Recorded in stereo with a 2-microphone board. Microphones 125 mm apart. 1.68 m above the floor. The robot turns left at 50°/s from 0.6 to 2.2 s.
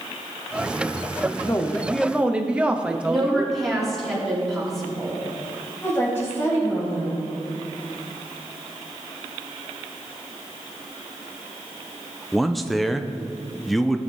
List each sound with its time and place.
1.2 s a woman speaking: 40° left, 0.8 m; by 3.5 s 10° right, 0.8 m
3.1 s a woman speaking: centre (ahead or behind), 4 m
5.8 s a woman speaking: 20° left (ahead or behind), 2.5 m
12.3 s a man speaking: centre (ahead or behind), 0.5 m